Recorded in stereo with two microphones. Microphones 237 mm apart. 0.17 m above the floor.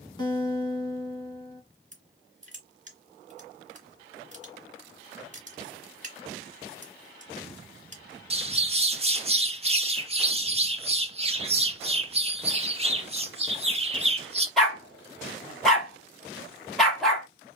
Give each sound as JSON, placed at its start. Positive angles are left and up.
{"t": 0.2, "sound": "a guitar", "side_deg": 20, "distance_m": 1.7}
{"t": 1.9, "sound": "crushing", "side_deg": -35, "distance_m": 2.5}
{"t": 8.3, "sound": "a bird", "side_deg": -25, "distance_m": 1.0}
{"t": 14.6, "sound": "a dog barking", "side_deg": 0, "distance_m": 2.0}